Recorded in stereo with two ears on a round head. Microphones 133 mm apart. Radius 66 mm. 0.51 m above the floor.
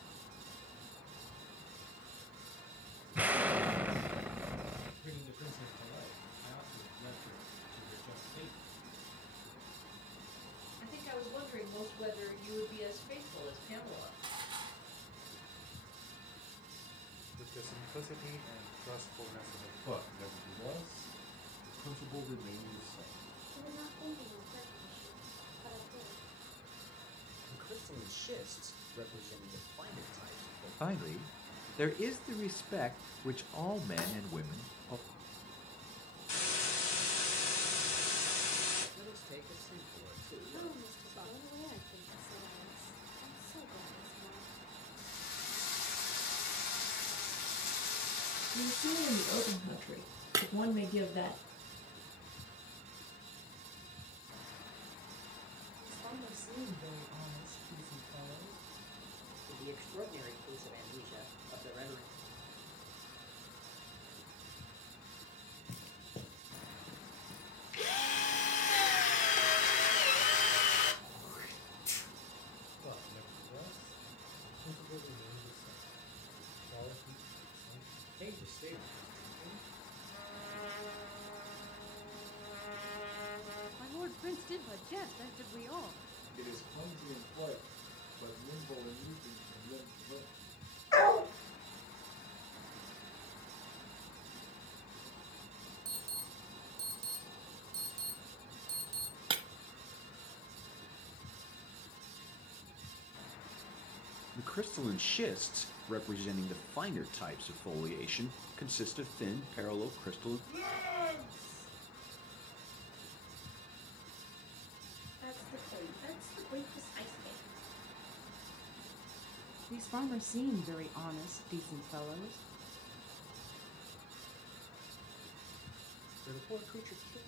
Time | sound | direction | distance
3.1 | an explosion | 10° right (ahead or behind) | 0.5 m
5.0 | a man speaking | 50° left (ahead or behind) | 3.5 m
10.8 | a woman speaking | 65° left (ahead or behind) | 3 m
14.2 | dishes clattering | 30° right (ahead or behind) | 0.8 m
17.4 | a man speaking | 10° left (ahead or behind) | 2 m
19.9 | a man speaking | 10° left (ahead or behind) | 2.5 m
23.6 | a woman speaking | 30° right (ahead or behind) | 2 m
27.5 | a man speaking | 25° right (ahead or behind) | 1.3 m
30.8 | a man speaking | 10° left (ahead or behind) | 0.8 m
34.0 | writing | 65° left (ahead or behind) | 3.5 m
36.3 | a hiss | 50° left (ahead or behind) | 4 m
39.0 | a man speaking | 20° right (ahead or behind) | 1.2 m
40.3 | a woman speaking | 40° left (ahead or behind) | 1.6 m
45.0 | a drill | 70° left (ahead or behind) | 3 m
48.5 | a woman speaking | 70° left (ahead or behind) | 5 m
50.3 | breaking glass | 20° right (ahead or behind) | 1.0 m
55.8 | a woman speaking | 35° right (ahead or behind) | 2 m
59.5 | a man speaking | 20° right (ahead or behind) | 1.3 m
65.5 | footsteps | 50° left (ahead or behind) | 0.6 m
67.7 | a drill | 50° left (ahead or behind) | 1.3 m
71.0 | throat clearing | 20° left (ahead or behind) | 2.5 m
72.8 | a man speaking | 55° left (ahead or behind) | 1.8 m
78.1 | a man speaking | 40° right (ahead or behind) | 1.5 m
80.1 | a trumpet | 50° left (ahead or behind) | 3 m
83.8 | a woman speaking | 10° left (ahead or behind) | 0.7 m
86.3 | a man speaking | 55° left (ahead or behind) | 4 m
90.9 | a dog barking | 25° left (ahead or behind) | 2 m
95.8 | an alarm | 25° right (ahead or behind) | 3 m
99.3 | breaking glass | 35° right (ahead or behind) | 0.7 m
104.3 | a man speaking | 10° left (ahead or behind) | 0.8 m
110.5 | a shout | 50° left (ahead or behind) | 4 m
115.2 | a woman speaking | 60° left (ahead or behind) | 4.5 m
119.7 | a woman speaking | 10° right (ahead or behind) | 1.0 m
126.3 | a man speaking | 25° left (ahead or behind) | 1.1 m